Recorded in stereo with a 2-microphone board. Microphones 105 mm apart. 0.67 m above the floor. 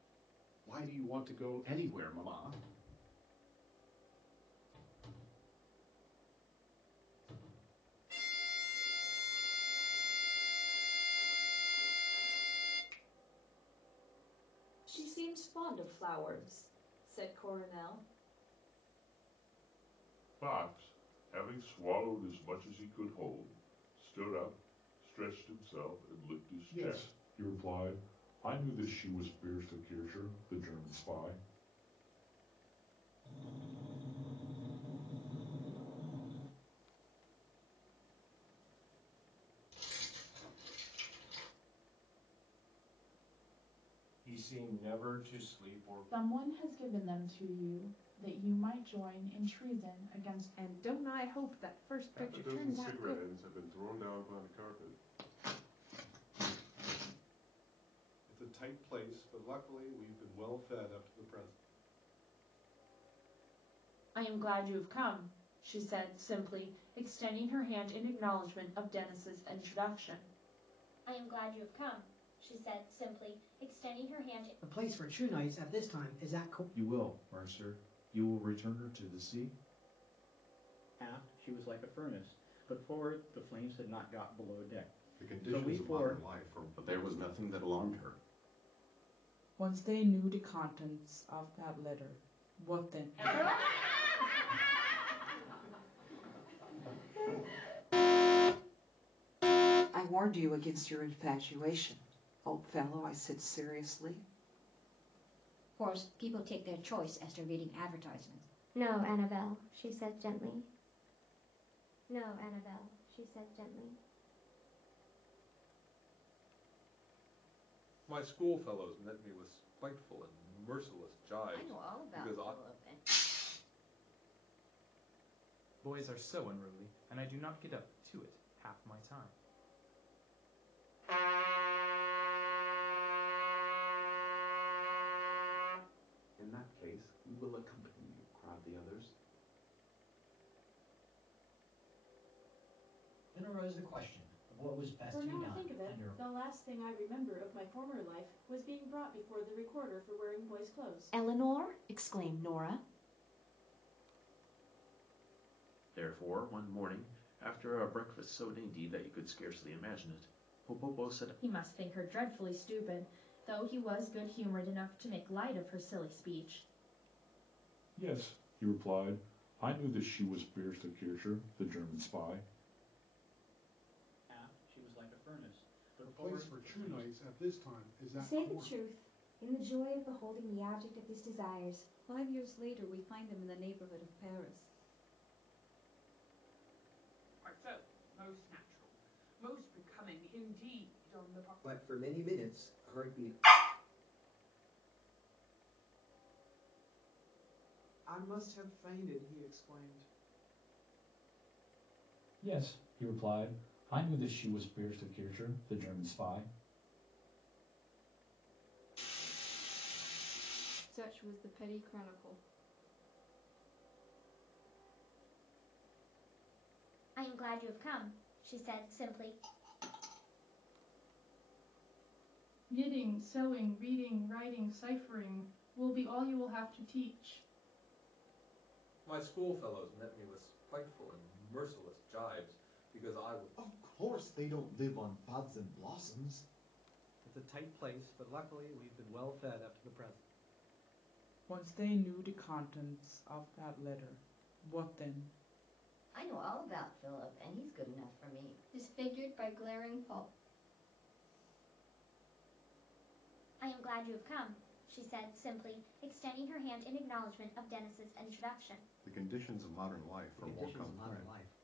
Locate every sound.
0.7 s a man speaking: 25° left (ahead or behind), 0.9 m; by 2.6 s 55° right (ahead or behind), 1.3 m
2.5 s a cupboard door: centre (ahead or behind), 1.1 m
8.1 s a violin: 25° right (ahead or behind), 1.1 m
12.9 s a finger snap: 45° right (ahead or behind), 0.7 m
14.9 s a woman speaking: 45° left (ahead or behind), 1.0 m
20.4 s a man speaking: 10° left (ahead or behind), 0.9 m
26.7 s a man speaking: 20° left (ahead or behind), 1.1 m
33.2 s breathing: 40° right (ahead or behind), 1.3 m
39.7 s keys jangling: 70° right (ahead or behind), 1.6 m
44.2 s a man speaking: 65° right (ahead or behind), 1.7 m
46.1 s a woman speaking: 50° right (ahead or behind), 1.2 m
50.6 s a woman speaking: 25° left (ahead or behind), 0.6 m
52.2 s a man speaking: 35° right (ahead or behind), 1.0 m
55.2 s scissors: 25° right (ahead or behind), 0.7 m
58.3 s a man speaking: 5° right (ahead or behind), 1.2 m
64.2 s a woman speaking: 35° right (ahead or behind), 1.0 m
71.1 s a woman speaking: 50° left (ahead or behind), 1.3 m
74.6 s a man speaking: 15° left (ahead or behind), 1.0 m
76.7 s a man speaking: 30° right (ahead or behind), 1.0 m
81.0 s a man speaking: 20° left (ahead or behind), 0.8 m
85.2 s a man speaking: 15° right (ahead or behind), 1.3 m
86.8 s a man speaking: 40° right (ahead or behind), 0.7 m
89.6 s a woman speaking: 30° right (ahead or behind), 0.7 m
93.2 s laughter: 15° left (ahead or behind), 0.6 m
97.9 s an alarm: 10° left (ahead or behind), 0.6 m
99.9 s a woman speaking: 5° right (ahead or behind), 1.1 m
105.8 s a woman speaking: centre (ahead or behind), 0.9 m
108.8 s a woman speaking: 20° right (ahead or behind), 0.5 m
112.1 s a woman speaking: 20° left (ahead or behind), 0.6 m
118.1 s a man speaking: 10° right (ahead or behind), 0.6 m
121.5 s a woman speaking: 10° left (ahead or behind), 0.7 m
123.1 s breaking glass: 20° right (ahead or behind), 1.2 m
125.8 s a man speaking: 20° right (ahead or behind), 0.5 m
131.1 s a trumpet: 25° right (ahead or behind), 1.0 m
136.4 s a man speaking: 35° left (ahead or behind), 1.1 m
143.3 s a man speaking: 50° right (ahead or behind), 1.8 m
145.1 s a woman speaking: 25° right (ahead or behind), 1.0 m
151.1 s a woman speaking: 10° left (ahead or behind), 0.5 m
156.0 s a man speaking: 10° left (ahead or behind), 0.7 m
161.4 s a woman speaking: 20° left (ahead or behind), 1.2 m
168.0 s a man speaking: 20° right (ahead or behind), 0.6 m
174.3 s a man speaking: 70° right (ahead or behind), 1.3 m
176.1 s a man speaking: 20° right (ahead or behind), 0.8 m
178.2 s a woman speaking: 45° right (ahead or behind), 1.7 m
182.1 s a woman speaking: 10° left (ahead or behind), 0.5 m
187.4 s a woman speaking: 15° right (ahead or behind), 1.6 m
191.6 s a man speaking: 25° right (ahead or behind), 1.2 m
193.4 s a dog barking: centre (ahead or behind), 1.0 m
198.1 s a woman speaking: 20° right (ahead or behind), 1.1 m
202.4 s a man speaking: 50° right (ahead or behind), 1.2 m
209.0 s frying: 65° left (ahead or behind), 0.6 m
210.9 s a woman speaking: 5° left (ahead or behind), 0.7 m
217.2 s a woman speaking: 20° left (ahead or behind), 0.8 m
219.4 s a dropped coin: 40° right (ahead or behind), 0.9 m
222.7 s a woman speaking: 5° left (ahead or behind), 1.5 m
229.1 s a man speaking: 25° left (ahead or behind), 1.1 m
233.6 s a man speaking: 40° left (ahead or behind), 0.7 m
237.2 s a man speaking: 20° right (ahead or behind), 0.5 m
241.5 s a woman speaking: 20° left (ahead or behind), 0.6 m
246.1 s a woman speaking: 10° left (ahead or behind), 1.1 m
248.7 s a woman speaking: centre (ahead or behind), 1.5 m
253.6 s a woman speaking: 20° left (ahead or behind), 0.7 m
259.1 s a man speaking: 25° left (ahead or behind), 0.6 m
260.4 s a man speaking: 50° left (ahead or behind), 0.7 m